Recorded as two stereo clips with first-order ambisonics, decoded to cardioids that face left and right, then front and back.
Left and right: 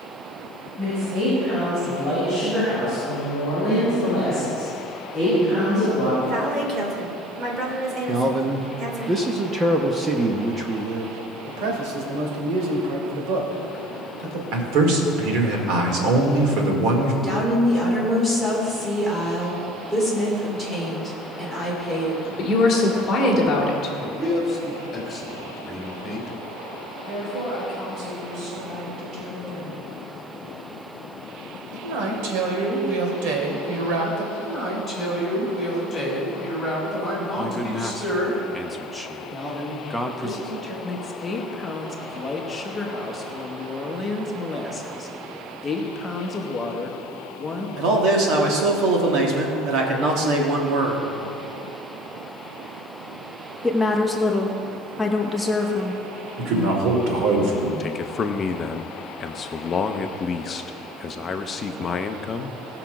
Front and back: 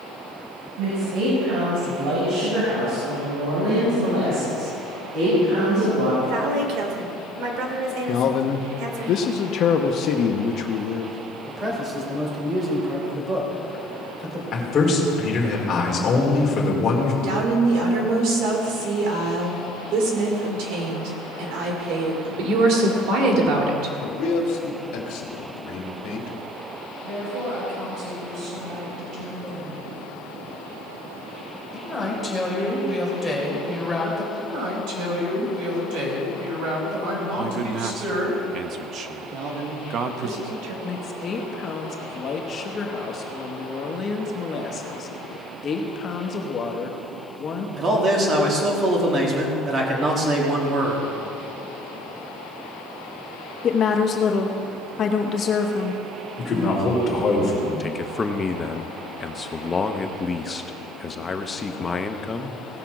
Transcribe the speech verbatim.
Mix eight pounds of light sugar house with one ounce molasses, eight pounds of water. Valerie killed him. My brother is innocent. Melvin, Answer. This is a terrible city in which we live. The preface is the most amusing part of the book. At first, Peter had eyes only for the wonderful. Down in the uttermost South Sea Isle, this myth obtained, and I paid. But you are so quiet about it. We have some excellent real mate. Therefore, I counsel you to strive to turn in. I tell you the other day, we around the I tell you the other day, we around the my mom to master, answered she. God preserve. Mix eight pounds of light sugar house with New Orleans molasses, eight pounds of water, one. In all this, I was so full of amazement that I could not say one word. It matters little. I don't deserve them. You could not hold to hide for them. Take it from me then, and so long at least as I receive my income,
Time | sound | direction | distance
0.8 | a woman speaking | 160° right | 4.5 m
6.2 | a woman speaking | 150° right | 2 m
8.1 | a man speaking | 25° right | 0.7 m
11.5 | a man speaking | 110° right | 2.5 m
14.5 | a man speaking | 60° right | 2 m
17.2 | a woman speaking | 165° right | 3 m
22.4 | a woman speaking | 160° left | 2.0 m
24.0 | a man speaking | 15° left | 2 m
27.0 | a woman speaking | 140° right | 4 m
31.7 | a man speaking | 90° right | 2.5 m
34.3 | a man speaking | 175° left | 4.5 m
37.4 | a man speaking | 175° right | 0.7 m
39.3 | a man speaking | straight behind | 2 m
40.8 | a woman speaking | 30° left | 1.0 m
47.8 | a man speaking | 120° right | 1.8 m
53.6 | a woman speaking | 5° left | 0.9 m
56.4 | a man speaking | 60° right | 2.5 m
57.8 | a man speaking | 55° left | 0.5 m